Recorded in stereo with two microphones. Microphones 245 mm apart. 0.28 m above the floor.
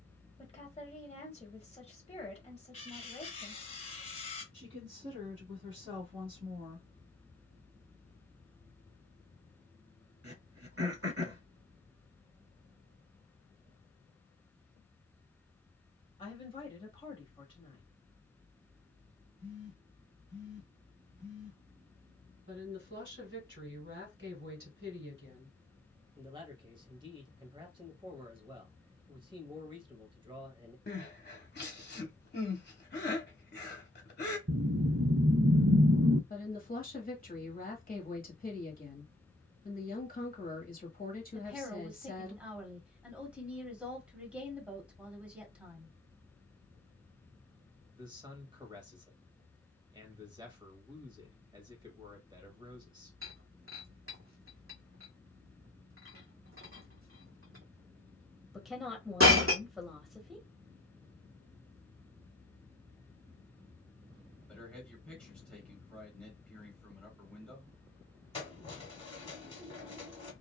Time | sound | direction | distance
0.4 | a woman speaking | 25° left (ahead or behind) | 1.0 m
2.7 | cutlery clinking | 35° left (ahead or behind) | 1.4 m
4.5 | a woman speaking | 30° right (ahead or behind) | 1.7 m
10.2 | throat clearing | 70° right (ahead or behind) | 0.8 m
16.2 | a woman speaking | 20° left (ahead or behind) | 0.9 m
19.4 | a phone buzzing | 35° right (ahead or behind) | 1.9 m
22.5 | a woman speaking | 55° right (ahead or behind) | 1.7 m
26.1 | a man speaking | 20° right (ahead or behind) | 0.9 m
30.9 | crying | 45° left (ahead or behind) | 0.8 m
34.5 | a whoosh | 85° right | 0.6 m
36.3 | a woman speaking | 35° left (ahead or behind) | 1.2 m
41.3 | a woman speaking | 5° right (ahead or behind) | 1.3 m
47.9 | a man speaking | 20° right (ahead or behind) | 1.0 m
53.2 | breaking glass | 60° right (ahead or behind) | 1.2 m
58.5 | a woman speaking | centre (ahead or behind) | 0.9 m
64.5 | a man speaking | 5° left (ahead or behind) | 1.7 m
68.3 | keys jangling | 25° left (ahead or behind) | 1.1 m